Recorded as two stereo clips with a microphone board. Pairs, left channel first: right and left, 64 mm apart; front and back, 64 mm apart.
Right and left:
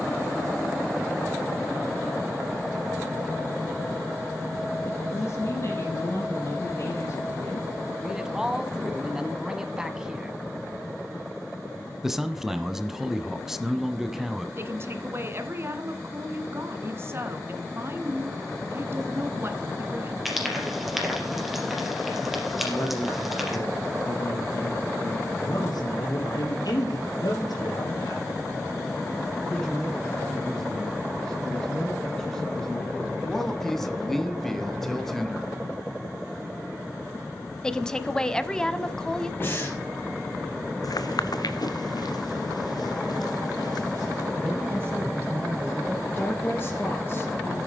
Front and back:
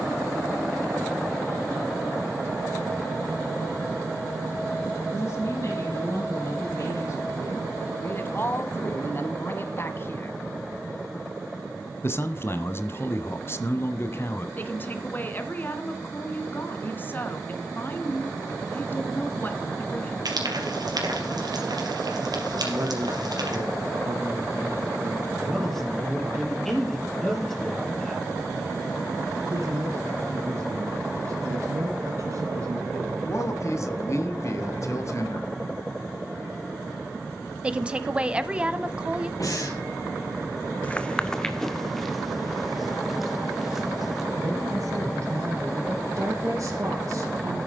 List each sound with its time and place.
5.1 s a woman speaking: 50° right, 6 m
8.0 s a man speaking: 20° left, 1.4 m
12.0 s a man speaking: 10° left, 1.3 m
14.6 s a woman speaking: 50° left, 1.8 m
20.2 s frying: straight behind, 4 m
22.6 s a man speaking: 135° right, 5 m
25.4 s a man speaking: 85° right, 4.5 m
29.5 s a man speaking: 170° right, 1.9 m
33.2 s a man speaking: 5° right, 2 m
37.6 s a woman speaking: 150° right, 1.0 m
39.4 s breathing: 35° right, 4.5 m
40.8 s footsteps: 70° right, 0.6 m; by 44.3 s 95° right, 3 m
44.4 s a man speaking: 140° left, 6 m
46.1 s a woman speaking: 145° right, 5 m